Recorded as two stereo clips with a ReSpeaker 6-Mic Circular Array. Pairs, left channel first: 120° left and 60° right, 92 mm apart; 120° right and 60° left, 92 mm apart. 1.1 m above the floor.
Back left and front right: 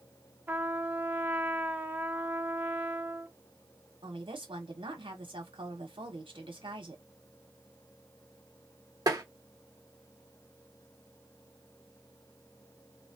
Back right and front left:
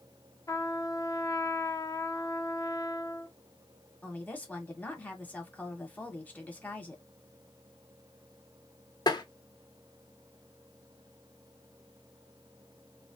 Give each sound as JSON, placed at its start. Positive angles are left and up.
{"t": 0.5, "sound": "a trumpet", "azimuth_deg": -115, "distance_m": 0.5}
{"t": 4.0, "sound": "a woman speaking", "azimuth_deg": -45, "distance_m": 1.2}
{"t": 9.1, "sound": "tapping", "azimuth_deg": -95, "distance_m": 1.0}